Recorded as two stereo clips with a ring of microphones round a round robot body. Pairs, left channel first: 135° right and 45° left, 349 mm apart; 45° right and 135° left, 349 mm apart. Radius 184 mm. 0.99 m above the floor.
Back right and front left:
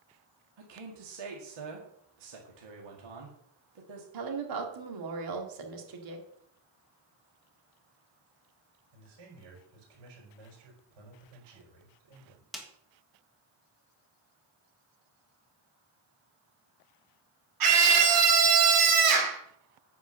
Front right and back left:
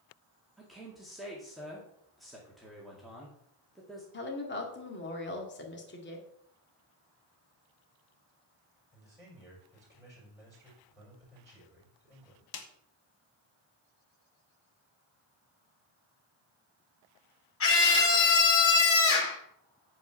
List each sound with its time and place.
0.6 s a man speaking: 45° left, 2 m
4.1 s a woman speaking: 15° left, 2 m
8.9 s a man speaking: 45° left, 5 m
12.5 s a snare drum: 45° right, 1.5 m
17.6 s a scream: 10° left, 2.5 m